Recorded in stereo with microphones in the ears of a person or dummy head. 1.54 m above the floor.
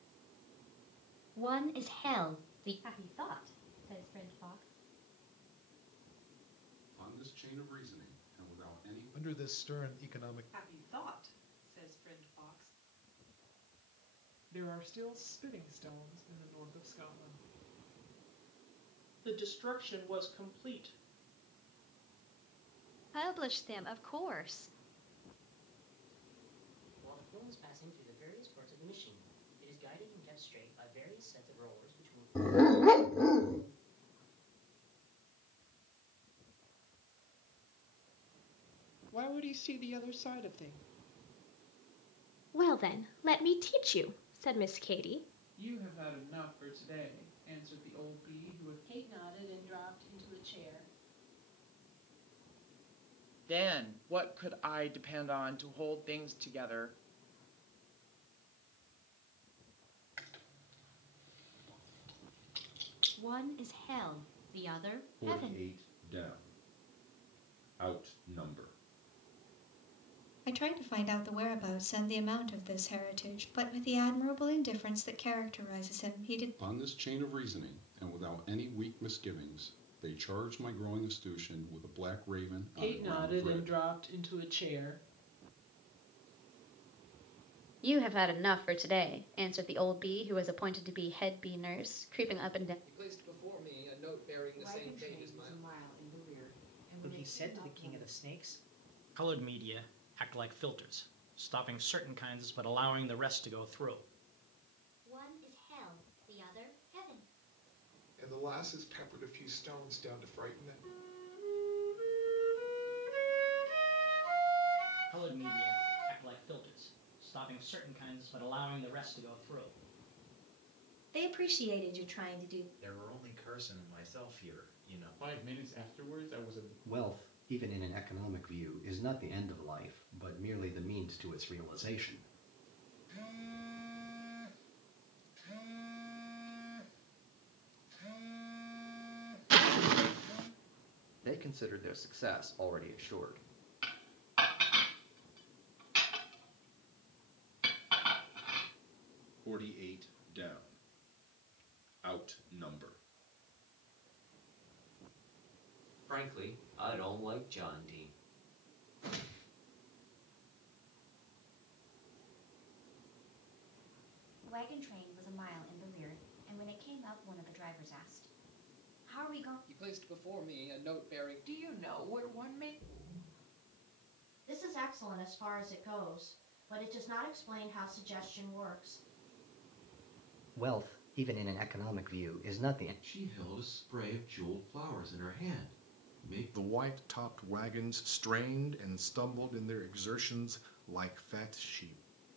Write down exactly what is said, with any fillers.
One is hell, the happy thought, says friend Fox. On this chain of reasoning, and without any... Under this stern economic... Happy thought, says friend Fox. There are still spinning stones in the north of Scotland. The destruction was complete. Publish them, of course. While the film is passing through the various parts of the machine, it is guided and kept straight by various sets of rollers which will... Why would he see the other side of things? Well then, let me teach you, said Miss Katy. You have had enough for today, answered the old bee who had... Kate nodded and dropped into a chair. Then, what could I depend on to hold things together? One is hell, the other heaven. Forty-eight down. Outnumber. I tried to find out the whereabouts and the amount of this heritage, but with the admirable indifference that characterizes him, he did... On this chain of reasoning, and without any weak misgivings, they charged my growing escutcheon with a black raven. Kate nodded and dropped into a chair. You have had enough for today, answered the old bee who was appointed to be head bee nurse, creeping up and down. He placed before me a note bearing the same date as mine. A mile in the rear, and when he said to the king of the snakes, colored media act like filters, stopping certain kinds but allowing the rest to go through. One is hell, the other heaven. And the lasses peppered a few stones down to frighten it. Colored media act like filters, stopping certain kinds but allowing the rest to go through. They appreciated you trying to do... There were only Carson and myself here, you know. Five minutes afterwards, I was a... Wealth, even in an economic view, is not the end of life, but merely the means to its realization. They considered their success already assured. Forty-eight down. Outnumber. Frankly, I don't like John Dee. The wagon train was a mile in the rear, and when it came up, one of the drivers asked, "How are we going?" He placed before me a note bearing, "Do you know where one may..." This is excellent as far as it goes, but it does not explain how suggestion works. Wealth, even in an economic view, is not the end. She held a spray of jeweled flowers in her hand. Make the white-topped wagons strained and stumbled in their exertions like fat sheep.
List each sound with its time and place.
1.4 s a woman speaking: 30° right (ahead or behind), 1.5 m
2.8 s a woman speaking: 20° right (ahead or behind), 1.3 m
7.0 s a man speaking: 85° right, 4.5 m
9.1 s a man speaking: 40° left (ahead or behind), 0.6 m
10.5 s a woman speaking: 70° right (ahead or behind), 7 m
14.5 s a woman speaking: 50° right (ahead or behind), 1.5 m
19.2 s a woman speaking: 35° right (ahead or behind), 2 m
23.1 s a woman speaking: centre (ahead or behind), 0.6 m
27.0 s a man speaking: 55° right (ahead or behind), 6 m
32.4 s a dog barking: 10° left (ahead or behind), 1.3 m
39.1 s a woman speaking: 45° left (ahead or behind), 0.8 m
42.5 s a woman speaking: 50° left (ahead or behind), 0.6 m
45.6 s a woman speaking: 35° right (ahead or behind), 2.5 m
48.9 s a woman speaking: 40° right (ahead or behind), 3 m
53.5 s a woman speaking: 5° right (ahead or behind), 0.9 m
60.2 s chewing: 15° right (ahead or behind), 1.1 m
63.2 s a woman speaking: 70° right (ahead or behind), 1.2 m
65.2 s a man speaking: 50° right (ahead or behind), 1.0 m
70.5 s a woman speaking: 40° left (ahead or behind), 1.0 m
76.6 s a man speaking: 30° right (ahead or behind), 1.6 m
82.8 s a woman speaking: 55° right (ahead or behind), 1.5 m
87.8 s a woman speaking: 10° right (ahead or behind), 0.8 m
92.8 s a man speaking: 50° right (ahead or behind), 4 m
94.6 s a woman speaking: 50° right (ahead or behind), 5 m
97.0 s a man speaking: 55° right (ahead or behind), 1.5 m
99.2 s a man speaking: 75° right (ahead or behind), 1.0 m
105.0 s a woman speaking: 45° right (ahead or behind), 3 m
108.2 s a woman speaking: 55° right (ahead or behind), 4.5 m
110.8 s a flute: 40° right (ahead or behind), 4.5 m
115.1 s a man speaking: 75° right (ahead or behind), 2.0 m
121.1 s a woman speaking: 55° right (ahead or behind), 2.5 m
122.8 s a man speaking: 50° right (ahead or behind), 6 m
125.2 s a man speaking: 30° right (ahead or behind), 2 m
126.8 s a man speaking: 50° right (ahead or behind), 1.2 m
133.1 s a phone buzzing: 15° right (ahead or behind), 1.7 m
139.5 s a zipper: 70° right (ahead or behind), 0.6 m
141.2 s a man speaking: 55° right (ahead or behind), 1.2 m
143.8 s dishes clattering: 25° right (ahead or behind), 2 m
149.4 s a man speaking: 65° right (ahead or behind), 2.5 m
156.1 s a man speaking: 50° right (ahead or behind), 5 m
159.0 s a whoosh: 60° right (ahead or behind), 1.3 m
164.5 s a woman speaking: 65° right (ahead or behind), 3.5 m
169.7 s a man speaking: 50° right (ahead or behind), 2.5 m
171.5 s a woman speaking: 60° right (ahead or behind), 2.0 m
172.8 s a splash: 70° right (ahead or behind), 1.7 m
174.5 s a woman speaking: 45° right (ahead or behind), 5 m
180.6 s a man speaking: 20° right (ahead or behind), 0.9 m
183.0 s a man speaking: 30° right (ahead or behind), 3 m
186.5 s a man speaking: 80° right, 1.1 m